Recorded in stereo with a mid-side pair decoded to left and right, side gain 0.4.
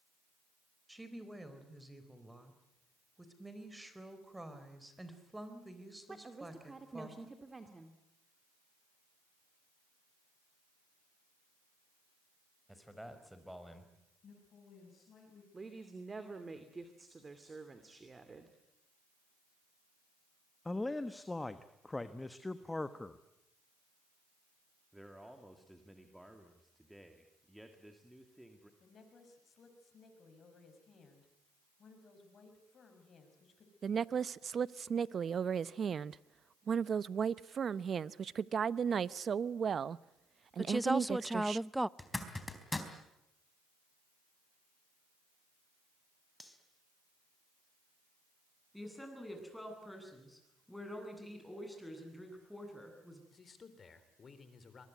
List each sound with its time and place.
0.9 s a woman speaking: 10° right, 4.5 m
6.1 s a woman speaking: 25° right, 2.5 m
12.7 s a man speaking: straight ahead, 5.5 m
14.2 s a woman speaking: 55° left, 6.5 m
15.5 s a woman speaking: 30° right, 2.5 m
20.6 s a man speaking: 20° left, 1.3 m
24.9 s a man speaking: 5° right, 2.5 m
28.8 s a woman speaking: 55° left, 7 m
33.8 s a woman speaking: 50° right, 0.8 m
40.6 s a woman speaking: 5° right, 0.6 m
42.0 s a zipper: 20° left, 4 m
46.4 s cutlery clinking: 5° left, 4 m
48.7 s a woman speaking: 5° left, 9 m
53.3 s a man speaking: 45° left, 3.5 m